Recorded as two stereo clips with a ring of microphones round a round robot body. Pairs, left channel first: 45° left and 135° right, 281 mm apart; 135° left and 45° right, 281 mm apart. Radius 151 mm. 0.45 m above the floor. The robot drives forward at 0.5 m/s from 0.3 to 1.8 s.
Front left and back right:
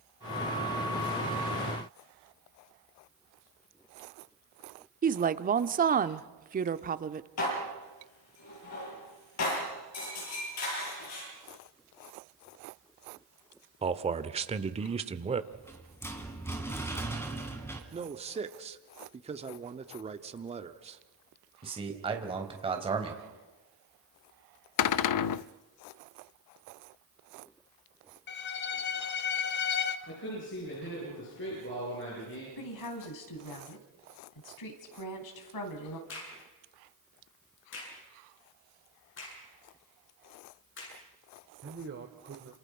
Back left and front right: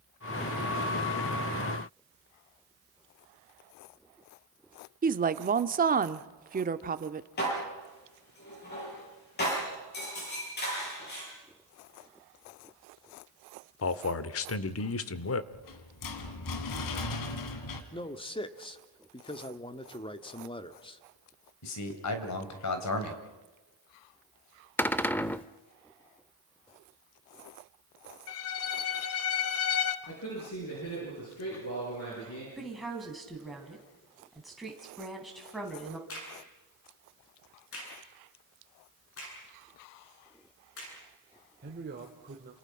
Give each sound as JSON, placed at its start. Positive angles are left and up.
{"t": 5.0, "sound": "a woman speaking", "azimuth_deg": -90, "distance_m": 1.1}
{"t": 7.4, "sound": "dishes clattering", "azimuth_deg": 80, "distance_m": 9.0}
{"t": 13.8, "sound": "a man speaking", "azimuth_deg": 160, "distance_m": 1.3}
{"t": 15.5, "sound": "a rattle", "azimuth_deg": 125, "distance_m": 2.0}
{"t": 17.9, "sound": "a man speaking", "azimuth_deg": -175, "distance_m": 1.3}
{"t": 21.6, "sound": "a man speaking", "azimuth_deg": 155, "distance_m": 3.5}
{"t": 24.8, "sound": "a cupboard door", "azimuth_deg": 50, "distance_m": 0.6}
{"t": 28.3, "sound": "a violin", "azimuth_deg": 100, "distance_m": 1.0}
{"t": 30.1, "sound": "a man speaking", "azimuth_deg": 95, "distance_m": 9.0}
{"t": 32.6, "sound": "a woman speaking", "azimuth_deg": 45, "distance_m": 3.5}
{"t": 36.1, "sound": "a crack", "azimuth_deg": 90, "distance_m": 7.5}
{"t": 41.6, "sound": "a man speaking", "azimuth_deg": -95, "distance_m": 1.9}